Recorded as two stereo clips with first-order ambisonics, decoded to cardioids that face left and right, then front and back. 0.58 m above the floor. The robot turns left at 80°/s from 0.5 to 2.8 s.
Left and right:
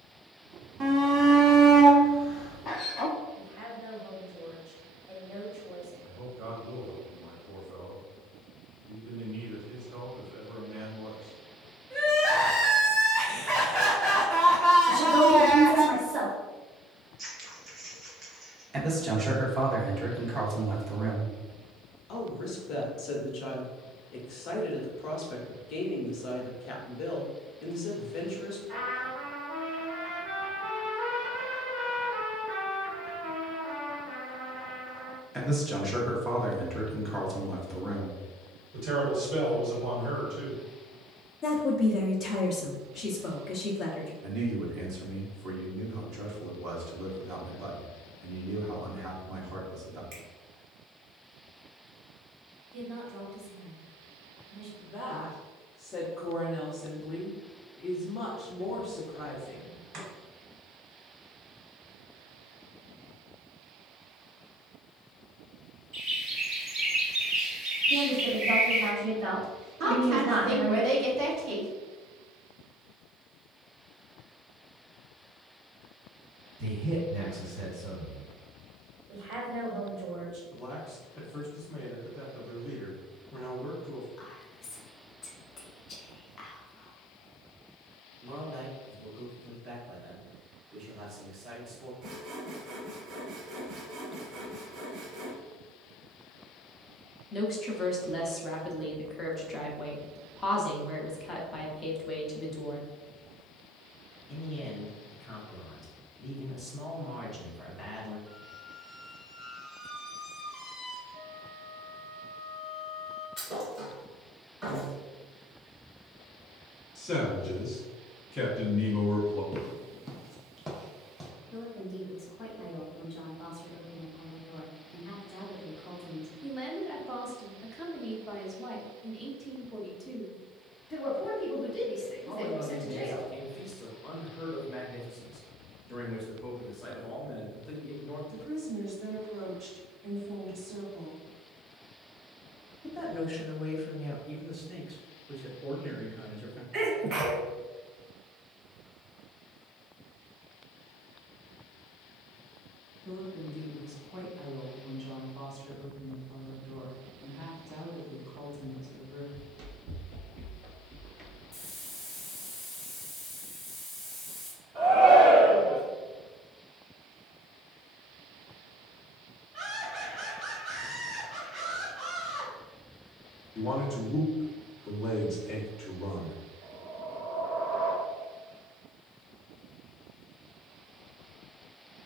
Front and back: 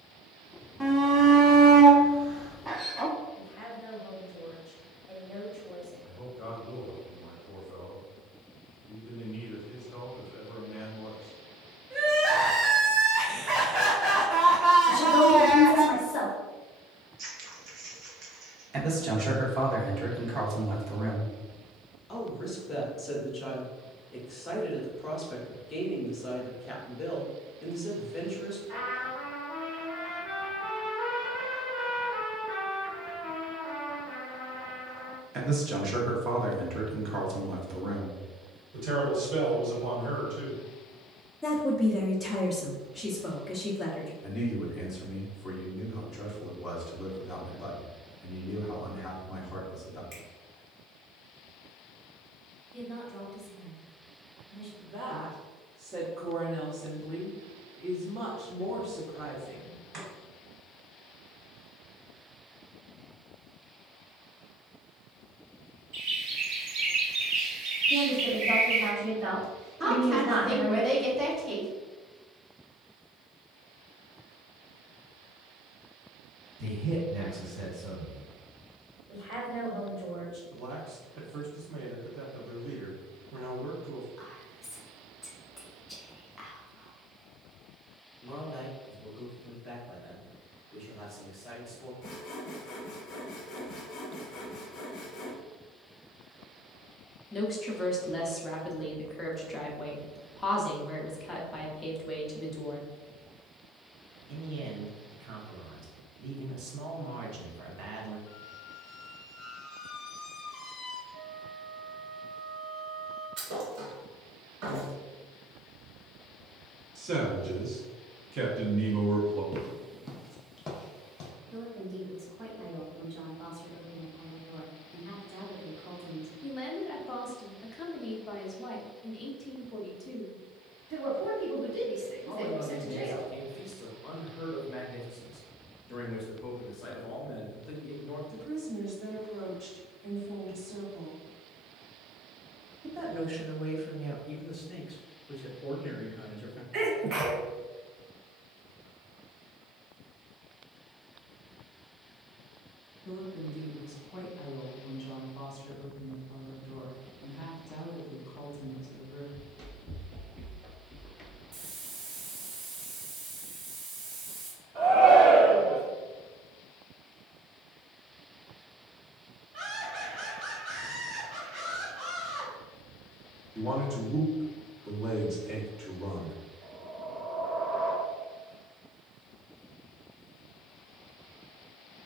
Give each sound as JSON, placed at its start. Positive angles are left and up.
{"t": 0.8, "sound": "a shout", "azimuth_deg": -105, "distance_m": 0.6}
{"t": 3.4, "sound": "a woman speaking", "azimuth_deg": -100, "distance_m": 1.6}
{"t": 6.0, "sound": "a man speaking", "azimuth_deg": -50, "distance_m": 1.0}
{"t": 11.9, "sound": "crying", "azimuth_deg": -150, "distance_m": 1.5}
{"t": 14.9, "sound": "a woman speaking", "azimuth_deg": -30, "distance_m": 0.8}
{"t": 17.2, "sound": "scissors", "azimuth_deg": -150, "distance_m": 0.9}
{"t": 18.7, "sound": "a man speaking", "azimuth_deg": -140, "distance_m": 1.0}
{"t": 22.1, "sound": "a woman speaking", "azimuth_deg": 70, "distance_m": 0.8}
{"t": 28.7, "sound": "a trumpet", "azimuth_deg": -145, "distance_m": 1.4}
{"t": 35.3, "sound": "a man speaking", "azimuth_deg": -165, "distance_m": 0.8}
{"t": 38.7, "sound": "a man speaking", "azimuth_deg": -130, "distance_m": 1.6}
{"t": 41.4, "sound": "a woman speaking", "azimuth_deg": 85, "distance_m": 0.6}
{"t": 44.2, "sound": "a man speaking", "azimuth_deg": -75, "distance_m": 0.8}
{"t": 50.1, "sound": "a finger snap", "azimuth_deg": -120, "distance_m": 1.6}
{"t": 52.7, "sound": "a woman speaking", "azimuth_deg": -85, "distance_m": 1.4}
{"t": 54.8, "sound": "a woman speaking", "azimuth_deg": 150, "distance_m": 0.8}
{"t": 59.9, "sound": "chopping", "azimuth_deg": -125, "distance_m": 1.7}
{"t": 65.9, "sound": "a bird", "azimuth_deg": -145, "distance_m": 1.0}
{"t": 67.9, "sound": "a woman speaking", "azimuth_deg": -125, "distance_m": 1.2}
{"t": 69.8, "sound": "a woman speaking", "azimuth_deg": -110, "distance_m": 1.0}
{"t": 76.6, "sound": "a man speaking", "azimuth_deg": -130, "distance_m": 1.9}
{"t": 79.1, "sound": "a woman speaking", "azimuth_deg": -130, "distance_m": 1.5}
{"t": 80.5, "sound": "a man speaking", "azimuth_deg": 165, "distance_m": 0.9}
{"t": 84.2, "sound": "whispering", "azimuth_deg": 75, "distance_m": 0.6}
{"t": 88.2, "sound": "a man speaking", "azimuth_deg": -75, "distance_m": 0.9}
{"t": 92.0, "sound": "sawing", "azimuth_deg": -40, "distance_m": 0.7}
{"t": 97.3, "sound": "a woman speaking", "azimuth_deg": 60, "distance_m": 0.6}
{"t": 104.3, "sound": "a man speaking", "azimuth_deg": 170, "distance_m": 0.9}
{"t": 108.3, "sound": "a squeak", "azimuth_deg": 15, "distance_m": 0.6}
{"t": 111.1, "sound": "a flute", "azimuth_deg": -135, "distance_m": 1.8}
{"t": 113.4, "sound": "a thud", "azimuth_deg": -175, "distance_m": 1.3}
{"t": 117.0, "sound": "a man speaking", "azimuth_deg": 165, "distance_m": 0.7}
{"t": 119.5, "sound": "footsteps", "azimuth_deg": 175, "distance_m": 0.6}
{"t": 121.5, "sound": "a woman speaking", "azimuth_deg": 150, "distance_m": 1.5}
{"t": 126.4, "sound": "a woman speaking", "azimuth_deg": 15, "distance_m": 0.6}
{"t": 130.9, "sound": "a woman speaking", "azimuth_deg": 150, "distance_m": 1.6}
{"t": 132.3, "sound": "a man speaking", "azimuth_deg": 25, "distance_m": 0.8}
{"t": 138.3, "sound": "a woman speaking", "azimuth_deg": -135, "distance_m": 1.4}
{"t": 142.8, "sound": "a woman speaking", "azimuth_deg": 150, "distance_m": 0.6}
{"t": 144.3, "sound": "a man speaking", "azimuth_deg": -65, "distance_m": 0.9}
{"t": 146.7, "sound": "a sneeze", "azimuth_deg": -130, "distance_m": 0.7}
{"t": 153.1, "sound": "a woman speaking", "azimuth_deg": -30, "distance_m": 1.1}
{"t": 159.3, "sound": "running footsteps", "azimuth_deg": -110, "distance_m": 1.3}
{"t": 161.5, "sound": "a hiss", "azimuth_deg": 170, "distance_m": 1.5}
{"t": 164.8, "sound": "a shout", "azimuth_deg": -145, "distance_m": 1.3}
{"t": 169.5, "sound": "laughter", "azimuth_deg": -165, "distance_m": 1.5}
{"t": 173.6, "sound": "a man speaking", "azimuth_deg": 135, "distance_m": 0.9}
{"t": 176.6, "sound": "a whoosh", "azimuth_deg": -125, "distance_m": 0.8}